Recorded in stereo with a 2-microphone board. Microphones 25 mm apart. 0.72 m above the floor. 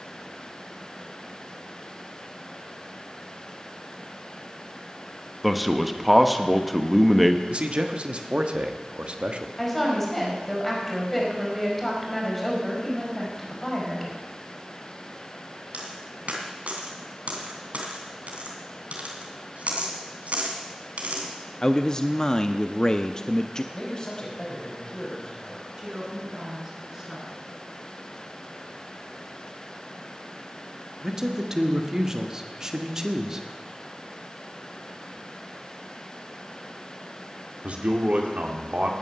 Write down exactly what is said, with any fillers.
Thus it was possible to illuminate. You see, Jefferson's forte, or special. I saw his head, though after a bit where we had talked matters over, he went back to the fire. Out of his mind with rage, the magician... Maybe such a better than cures. She opened his eyes and stopped. Which of the two refusals should he choose? Was Gilroy found bought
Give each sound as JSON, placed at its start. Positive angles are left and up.
{"t": 5.4, "sound": "a man speaking", "side_deg": 0, "distance_m": 1.0}
{"t": 7.5, "sound": "a man speaking", "side_deg": -50, "distance_m": 1.3}
{"t": 9.6, "sound": "a woman speaking", "side_deg": 5, "distance_m": 5.0}
{"t": 15.7, "sound": "a dropped coin", "side_deg": -80, "distance_m": 3.0}
{"t": 21.6, "sound": "a man speaking", "side_deg": 30, "distance_m": 0.6}
{"t": 23.7, "sound": "a man speaking", "side_deg": 40, "distance_m": 4.5}
{"t": 25.8, "sound": "a woman speaking", "side_deg": -25, "distance_m": 6.0}
{"t": 31.0, "sound": "a man speaking", "side_deg": -25, "distance_m": 1.6}
{"t": 37.6, "sound": "a man speaking", "side_deg": -65, "distance_m": 2.5}